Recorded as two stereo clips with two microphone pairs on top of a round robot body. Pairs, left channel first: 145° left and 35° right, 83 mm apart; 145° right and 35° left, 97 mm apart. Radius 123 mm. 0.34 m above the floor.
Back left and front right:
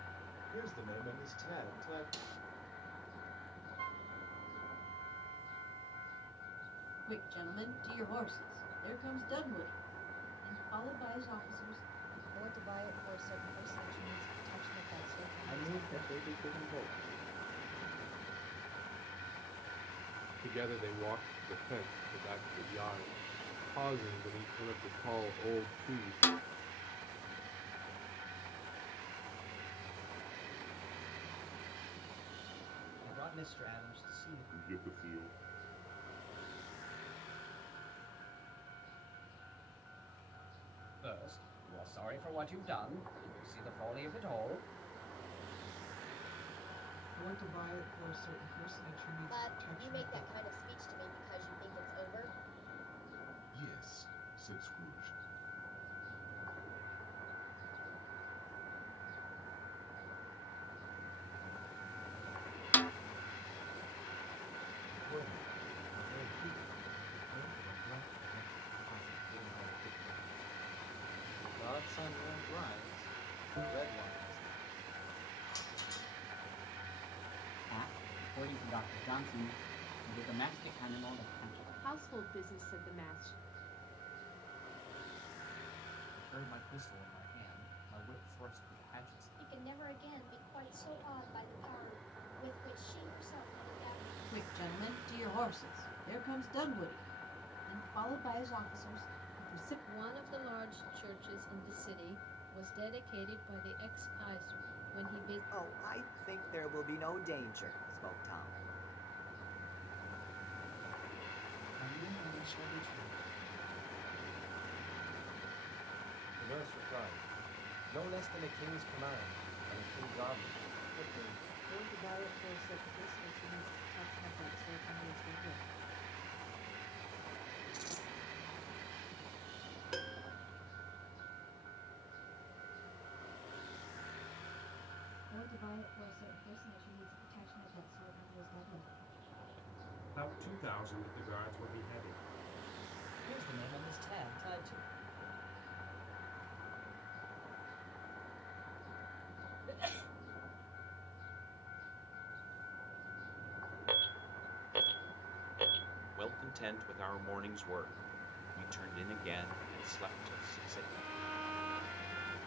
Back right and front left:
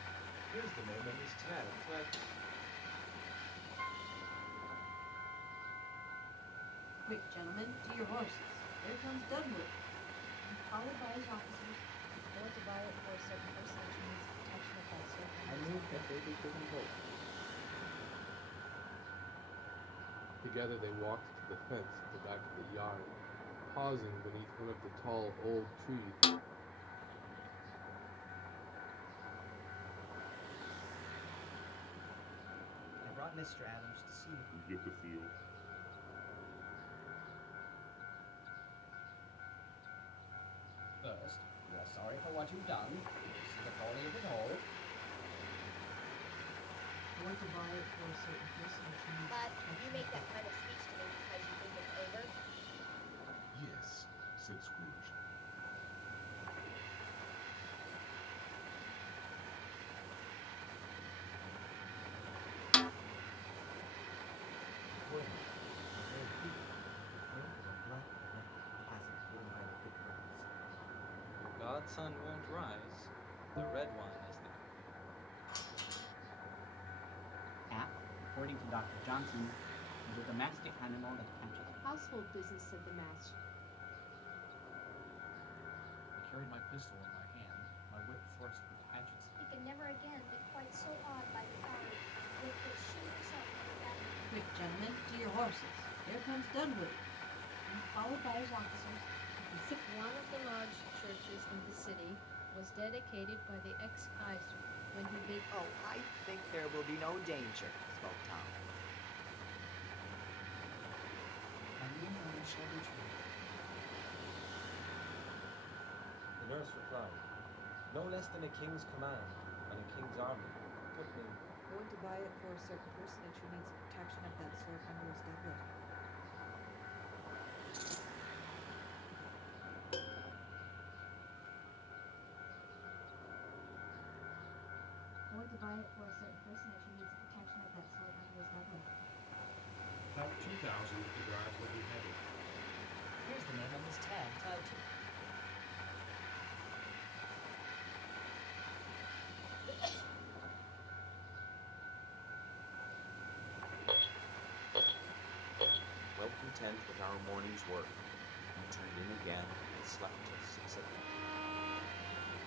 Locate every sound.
0.5 s a man speaking: 130° left, 2 m
2.1 s a snare drum: 5° left, 2.5 m
3.8 s a flute: 40° right, 0.5 m
7.1 s a woman speaking: 160° left, 5 m
12.3 s a woman speaking: straight ahead, 2.5 m
15.5 s a man speaking: 70° left, 1.2 m
20.4 s a man speaking: 30° left, 1.1 m
26.2 s a snare drum: 160° right, 0.7 m
33.0 s a man speaking: 20° right, 1.9 m
34.5 s a man speaking: straight ahead, 0.8 m
41.0 s a man speaking: 115° right, 2.5 m
47.2 s a woman speaking: 165° left, 5.5 m
49.3 s a woman speaking: 130° left, 2.5 m
53.5 s a man speaking: 170° left, 3 m
62.7 s a snare drum: 130° left, 0.6 m
64.9 s a man speaking: 175° left, 5 m
71.4 s a man speaking: 125° left, 1.9 m
73.6 s a bell: 15° right, 1.6 m
75.5 s a rattle: 170° left, 1.5 m
77.7 s a man speaking: 165° left, 2.5 m
81.8 s a woman speaking: 160° right, 1.6 m
86.2 s a man speaking: 165° right, 3 m
89.4 s a woman speaking: 155° left, 4 m
94.3 s a woman speaking: 170° right, 4 m
99.9 s a woman speaking: 40° right, 2 m
105.5 s a man speaking: 125° left, 1.1 m
111.8 s a man speaking: 150° left, 2.5 m
116.4 s a man speaking: 5° left, 2.5 m
121.7 s a woman speaking: 115° left, 1.3 m
127.7 s a dropped coin: straight ahead, 1.9 m
129.9 s a piano: 125° right, 1.0 m
135.3 s a woman speaking: 145° left, 3.5 m
140.2 s a man speaking: 165° right, 4.5 m
143.3 s a man speaking: 50° right, 3 m
149.7 s a sneeze: 105° right, 2.5 m
153.9 s an alarm: 25° left, 1.3 m
156.2 s a man speaking: 45° left, 1.6 m
160.9 s a violin: 40° left, 2 m